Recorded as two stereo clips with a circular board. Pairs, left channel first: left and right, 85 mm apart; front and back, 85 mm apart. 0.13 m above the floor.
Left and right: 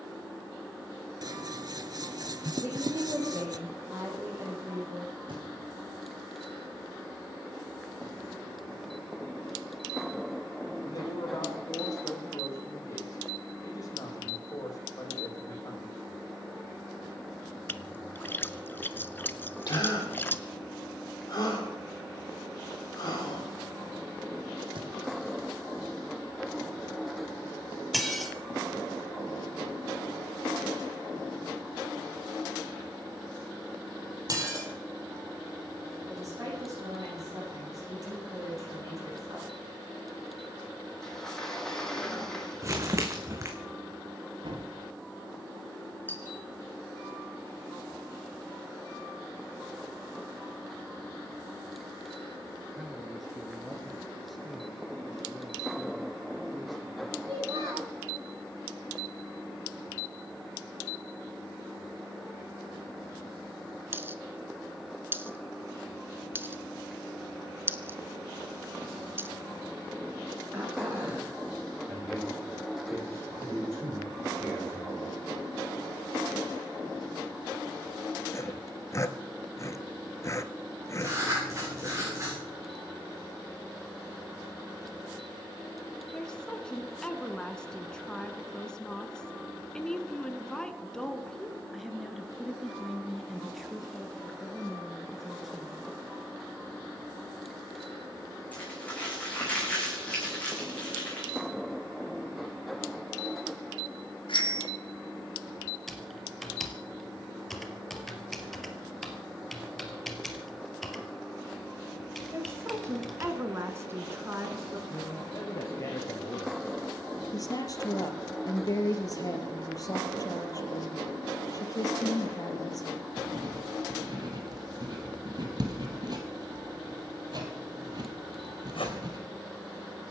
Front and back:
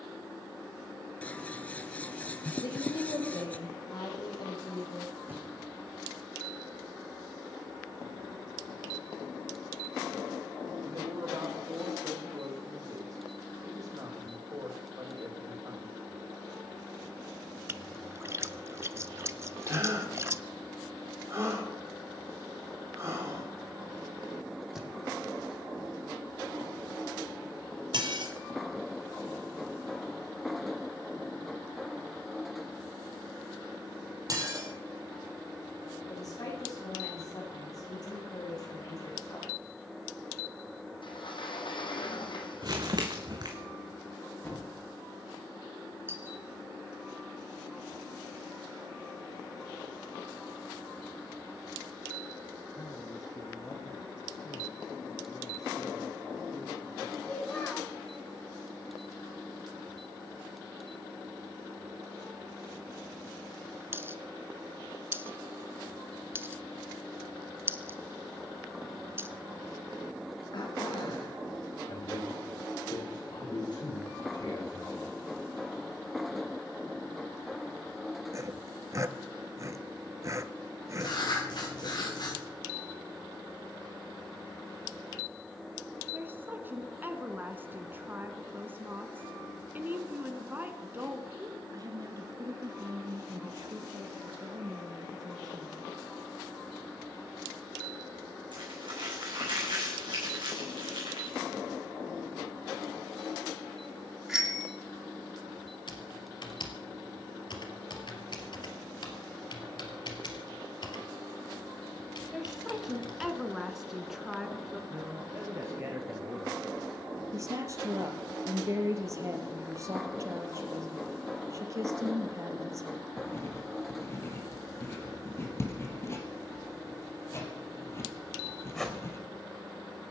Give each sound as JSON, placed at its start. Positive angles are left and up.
{"t": 1.2, "sound": "scissors", "azimuth_deg": -70, "distance_m": 0.6}
{"t": 2.6, "sound": "a woman speaking", "azimuth_deg": -35, "distance_m": 4.5}
{"t": 5.3, "sound": "a thud", "azimuth_deg": -115, "distance_m": 5.0}
{"t": 10.8, "sound": "a man speaking", "azimuth_deg": 135, "distance_m": 5.5}
{"t": 17.7, "sound": "a splash", "azimuth_deg": 140, "distance_m": 0.6}
{"t": 19.7, "sound": "a gasp", "azimuth_deg": 130, "distance_m": 5.5}
{"t": 24.8, "sound": "a thud", "azimuth_deg": -95, "distance_m": 2.5}
{"t": 27.9, "sound": "dishes clattering", "azimuth_deg": 180, "distance_m": 1.9}
{"t": 34.3, "sound": "dishes clattering", "azimuth_deg": -135, "distance_m": 3.0}
{"t": 36.1, "sound": "a woman speaking", "azimuth_deg": -40, "distance_m": 9.5}
{"t": 41.0, "sound": "a sliding door", "azimuth_deg": 5, "distance_m": 2.5}
{"t": 42.6, "sound": "crumpling", "azimuth_deg": -145, "distance_m": 2.5}
{"t": 44.4, "sound": "a thud", "azimuth_deg": -65, "distance_m": 5.0}
{"t": 46.1, "sound": "a doorbell", "azimuth_deg": 140, "distance_m": 2.5}
{"t": 52.8, "sound": "a man speaking", "azimuth_deg": 0, "distance_m": 1.6}
{"t": 57.3, "sound": "a child speaking", "azimuth_deg": -75, "distance_m": 7.5}
{"t": 63.9, "sound": "a dropped coin", "azimuth_deg": -135, "distance_m": 0.9}
{"t": 70.5, "sound": "throat clearing", "azimuth_deg": -30, "distance_m": 6.5}
{"t": 71.9, "sound": "a man speaking", "azimuth_deg": -30, "distance_m": 9.0}
{"t": 78.3, "sound": "sawing", "azimuth_deg": 135, "distance_m": 0.9}
{"t": 81.0, "sound": "writing", "azimuth_deg": -35, "distance_m": 7.0}
{"t": 86.1, "sound": "a woman speaking", "azimuth_deg": 160, "distance_m": 1.5}
{"t": 91.7, "sound": "a woman speaking", "azimuth_deg": 180, "distance_m": 1.8}
{"t": 98.5, "sound": "crumpling", "azimuth_deg": 160, "distance_m": 7.0}
{"t": 104.3, "sound": "a bicycle bell", "azimuth_deg": 100, "distance_m": 3.5}
{"t": 105.9, "sound": "typing on a keyboard", "azimuth_deg": 5, "distance_m": 2.5}
{"t": 112.3, "sound": "a woman speaking", "azimuth_deg": -100, "distance_m": 1.7}
{"t": 114.9, "sound": "a man speaking", "azimuth_deg": 130, "distance_m": 2.0}
{"t": 117.3, "sound": "a woman speaking", "azimuth_deg": 130, "distance_m": 2.5}
{"t": 123.2, "sound": "writing", "azimuth_deg": -55, "distance_m": 3.0}
{"t": 128.8, "sound": "a whoosh", "azimuth_deg": 85, "distance_m": 3.0}